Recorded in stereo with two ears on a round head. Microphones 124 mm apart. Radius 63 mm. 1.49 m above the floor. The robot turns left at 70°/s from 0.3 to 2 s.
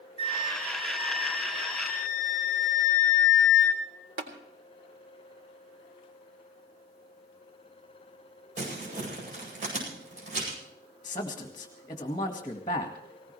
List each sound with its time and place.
0.2 s a flute: 125° left, 5.5 m; by 3.8 s 5° left, 5.5 m
4.2 s tapping: 80° right, 3.5 m
8.6 s crumpling: 55° right (ahead or behind), 9 m
11.0 s a man speaking: 30° left (ahead or behind), 1.9 m